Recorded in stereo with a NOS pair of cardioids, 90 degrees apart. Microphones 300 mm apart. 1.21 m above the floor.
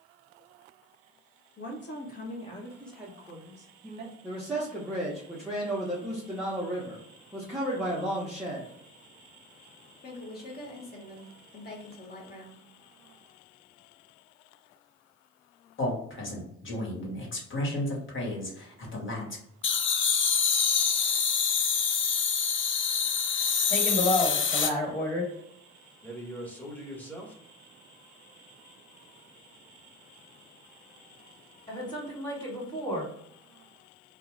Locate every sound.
1.6 s a woman speaking: 45° left, 1.2 m; by 4.1 s 40° right, 1.2 m
4.2 s a man speaking: straight ahead, 0.8 m
10.0 s a woman speaking: 30° left, 1.4 m
15.8 s a man speaking: 40° left, 1.4 m
19.6 s laughter: 40° left, 0.6 m
23.7 s a woman speaking: 20° left, 1.6 m
26.0 s a man speaking: 5° left, 1.2 m
31.7 s a woman speaking: 15° left, 1.6 m